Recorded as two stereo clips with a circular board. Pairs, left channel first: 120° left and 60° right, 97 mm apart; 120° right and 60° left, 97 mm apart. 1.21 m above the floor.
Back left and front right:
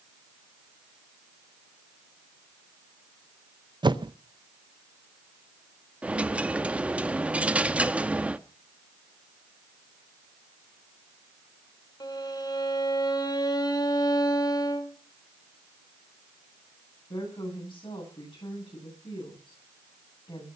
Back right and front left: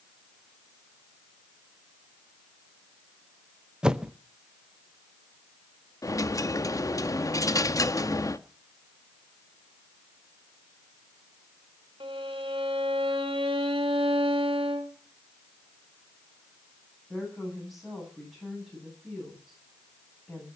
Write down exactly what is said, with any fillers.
Ferko himself returned to the fields, and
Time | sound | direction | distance
3.8 | a whoosh | 25° right | 0.7 m
6.0 | a dropped coin | 130° right | 0.7 m
12.0 | a violin | 75° left | 2 m
17.1 | a woman speaking | 150° left | 9 m